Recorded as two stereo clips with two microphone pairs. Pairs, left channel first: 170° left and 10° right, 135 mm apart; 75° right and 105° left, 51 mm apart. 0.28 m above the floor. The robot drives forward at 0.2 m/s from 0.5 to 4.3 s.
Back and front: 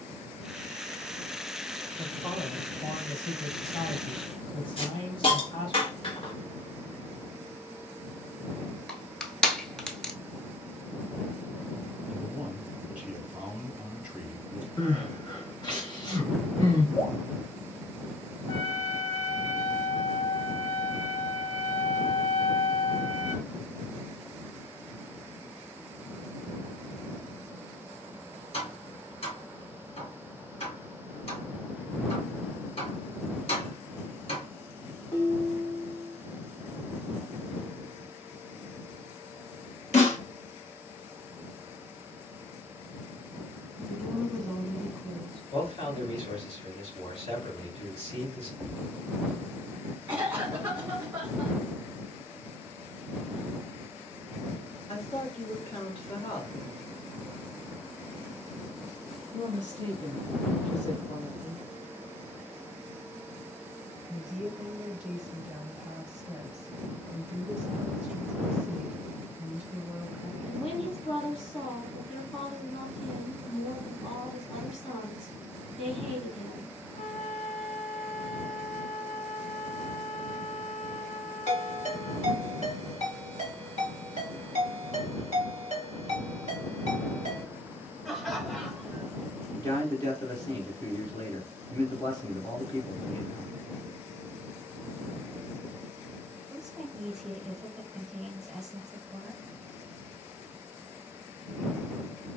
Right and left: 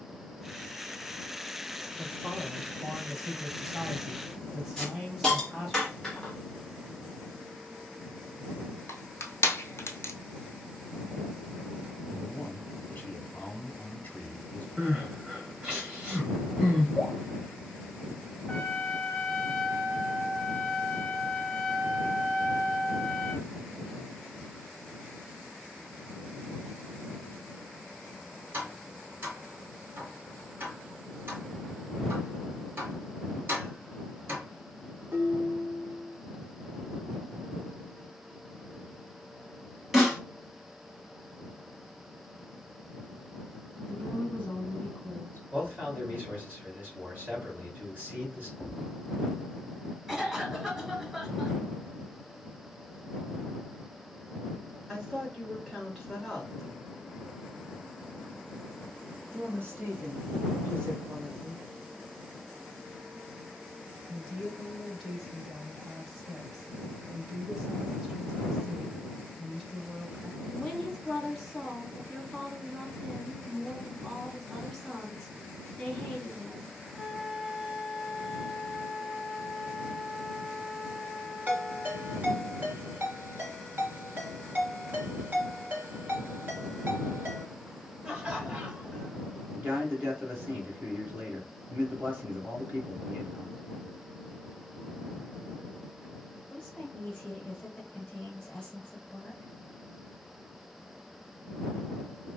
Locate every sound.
2.0 s a man speaking: 175° right, 0.9 m; by 5.8 s straight behind, 1.2 m
4.8 s a hiss: 155° right, 1.0 m
8.9 s crushing: 105° right, 0.7 m
12.1 s a man speaking: 80° right, 1.4 m
14.8 s crying: 160° left, 1.2 m
17.0 s dripping: 140° right, 0.6 m
18.5 s a trumpet: 150° right, 0.8 m
28.5 s tapping: 140° left, 1.8 m
35.1 s dishes clattering: 130° left, 1.1 m
39.9 s a snare drum: 175° right, 1.1 m
43.8 s a woman speaking: 110° right, 1.5 m
45.5 s a man speaking: 150° left, 2 m
48.6 s a thud: 130° right, 0.9 m
50.1 s a cough: 40° left, 1.1 m
54.9 s a woman speaking: 170° right, 1.7 m
59.3 s a woman speaking: 125° left, 1.6 m
64.1 s a woman speaking: 45° left, 0.9 m
70.4 s a woman speaking: 155° right, 2.5 m
76.9 s a flute: 170° right, 0.6 m
81.5 s a ringtone: 150° left, 1.8 m
88.0 s laughter: 75° left, 1.0 m
89.5 s a man speaking: 130° left, 1.3 m
96.5 s a woman speaking: 85° right, 0.9 m